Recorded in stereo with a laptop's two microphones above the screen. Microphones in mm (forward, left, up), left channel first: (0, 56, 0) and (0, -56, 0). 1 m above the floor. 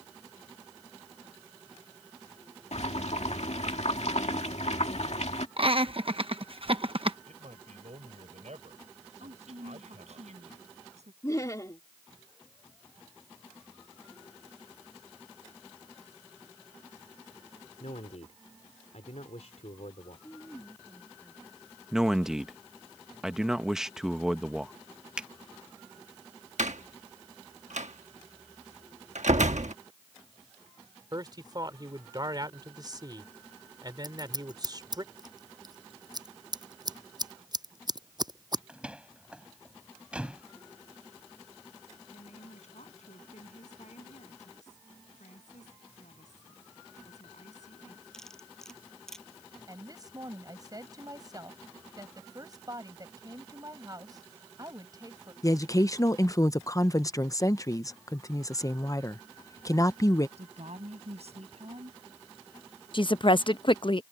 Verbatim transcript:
No, indeed. I do not wish to avoid the walk. No, indeed. I do not wish to avoid the walk. First he thought he would dart out into the sea, and then that he would sprint. And this morning I said to myself that the first body that came to my house, I would take for... The educational influence of convents during centuries, continues the same writer, cannot be written. Did God make me sleep home? She suppressed it quickly.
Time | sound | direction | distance
2.7 | boiling | 70° left (ahead or behind) | ?
5.6 | laughter | 50° right (ahead or behind) | ?
7.3 | a man speaking | 85° right | ?
9.2 | a woman speaking | 70° right (ahead or behind) | ?
11.2 | laughter | 30° left (ahead or behind) | ?
17.8 | a man speaking | 80° left | ?
20.2 | a woman speaking | 15° left (ahead or behind) | ?
21.9 | a man speaking | 5° right (ahead or behind) | ?
25.2 | a finger snap | 10° right (ahead or behind) | ?
26.6 | a door slam | 85° right | ?
31.1 | a man speaking | 35° right (ahead or behind) | ?
34.0 | scissors | 35° right (ahead or behind) | ?
38.7 | a door slam | 10° right (ahead or behind) | ?
42.1 | a woman speaking | 80° left | ?
48.1 | cutlery clinking | 5° left (ahead or behind) | ?
49.7 | a woman speaking | 35° right (ahead or behind) | ?
55.4 | a woman speaking | 30° left (ahead or behind) | ?
60.4 | a woman speaking | 65° right (ahead or behind) | ?
62.9 | a woman speaking | 45° left (ahead or behind) | ?